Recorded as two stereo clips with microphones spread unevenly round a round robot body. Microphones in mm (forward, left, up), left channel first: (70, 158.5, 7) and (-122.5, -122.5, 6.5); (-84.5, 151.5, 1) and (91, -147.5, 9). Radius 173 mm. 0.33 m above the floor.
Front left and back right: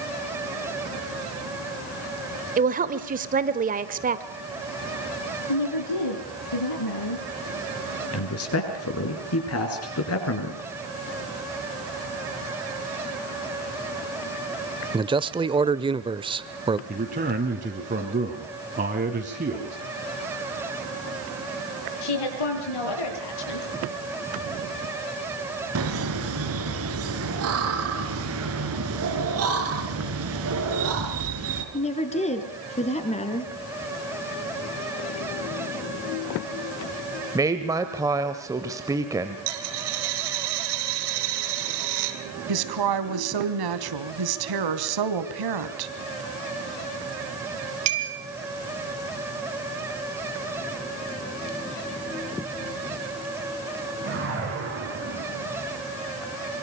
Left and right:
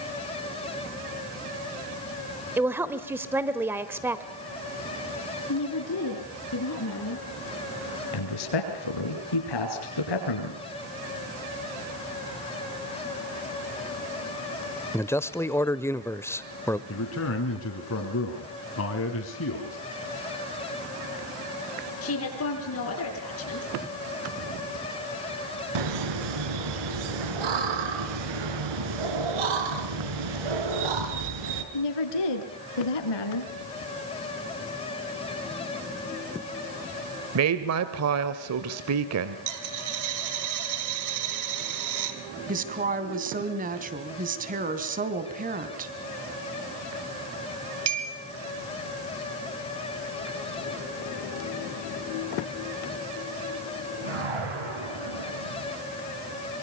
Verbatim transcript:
It will help me through splendidly, I expect. You never did, for that matter. And respectfully, he passed the peppermint. In a justly ordered universe, where he returned into the front room, eye at his heels. She has formed no other attachment. You never did, for that matter. Made my pile, so to speak, and his cry was so natural, his terror so apparent.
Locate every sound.
2.6 s a woman speaking: 140° right, 1.5 m
5.5 s a woman speaking: 75° left, 4 m
8.1 s a man speaking: 105° left, 7 m
14.9 s a man speaking: 175° right, 0.9 m
16.9 s a man speaking: 170° left, 3.5 m
22.0 s a woman speaking: 70° left, 7.5 m
25.8 s laughter: 75° right, 5.5 m
31.7 s a woman speaking: 125° left, 4 m
37.4 s a woman speaking: 50° right, 1.4 m
39.5 s a dropped coin: 100° right, 2.5 m
42.5 s a woman speaking: 125° right, 2.5 m
47.9 s a clink: 110° right, 4.5 m
54.0 s a whoosh: 65° right, 8 m